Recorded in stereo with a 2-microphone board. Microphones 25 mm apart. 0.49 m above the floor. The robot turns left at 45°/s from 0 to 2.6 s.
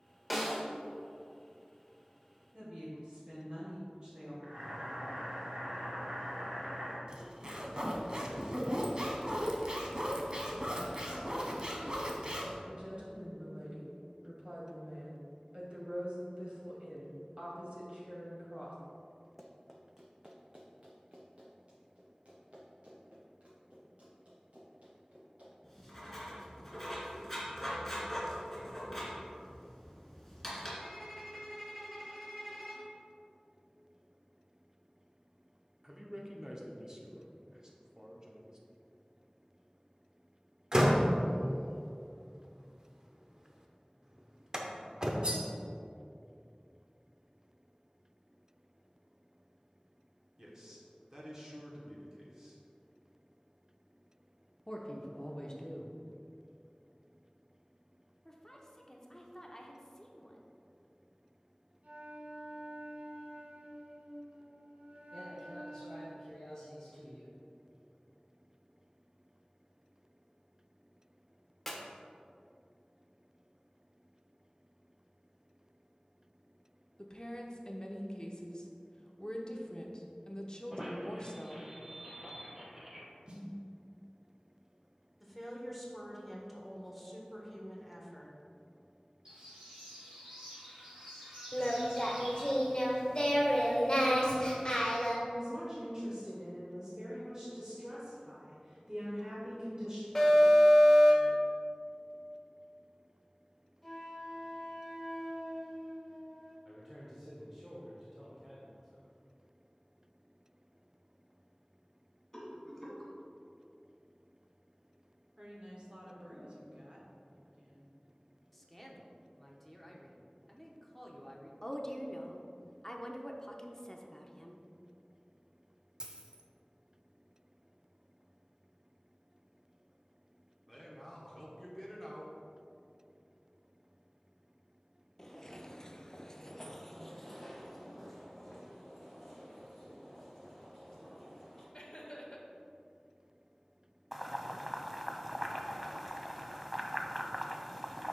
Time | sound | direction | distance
0.3 | a snare drum | centre (ahead or behind) | 1.6 m
2.5 | a woman speaking | 40° right (ahead or behind) | 2.5 m
4.4 | boiling | 40° right (ahead or behind) | 2 m
7.1 | a zipper | 40° right (ahead or behind) | 1.0 m
12.7 | a woman speaking | 40° right (ahead or behind) | 2.5 m
19.4 | running footsteps | 5° right (ahead or behind) | 1.2 m
25.6 | writing | 5° left (ahead or behind) | 2.5 m
30.8 | a violin | 10° right (ahead or behind) | 1.5 m
35.8 | a man speaking | 25° right (ahead or behind) | 0.9 m
40.7 | a door slam | 25° right (ahead or behind) | 0.8 m
45.2 | cutlery clinking | 45° right (ahead or behind) | 2.5 m
50.4 | a man speaking | 20° right (ahead or behind) | 1.6 m
54.7 | a man speaking | 30° left (ahead or behind) | 0.9 m
58.2 | a woman speaking | 20° left (ahead or behind) | 0.9 m
61.8 | a flute | 80° right | 1.4 m
65.1 | a man speaking | 5° right (ahead or behind) | 2.0 m
71.7 | a clap | 5° left (ahead or behind) | 1.0 m
77.0 | a woman speaking | 35° left (ahead or behind) | 0.9 m
80.7 | a squeak | 15° right (ahead or behind) | 1.5 m
83.3 | a snare drum | 40° right (ahead or behind) | 1.1 m
85.2 | a woman speaking | centre (ahead or behind) | 1.5 m
89.2 | a bird | 25° right (ahead or behind) | 2.5 m
91.5 | singing | 30° left (ahead or behind) | 1.9 m
95.2 | a woman speaking | 30° right (ahead or behind) | 1.4 m
100.2 | an alarm | 10° left (ahead or behind) | 1.6 m
103.8 | a flute | 5° right (ahead or behind) | 1.9 m
106.7 | a man speaking | 15° right (ahead or behind) | 1.2 m
112.3 | a rattle | 5° left (ahead or behind) | 2 m
115.4 | a woman speaking | 40° right (ahead or behind) | 1.6 m
118.5 | a man speaking | 5° left (ahead or behind) | 0.9 m
121.6 | a woman speaking | 20° left (ahead or behind) | 0.7 m
126.0 | a dropped coin | 35° right (ahead or behind) | 1.1 m
130.7 | a man speaking | centre (ahead or behind) | 0.9 m
135.2 | footsteps | 20° left (ahead or behind) | 0.8 m
141.7 | laughter | 35° left (ahead or behind) | 1.3 m
144.1 | boiling | 5° right (ahead or behind) | 0.6 m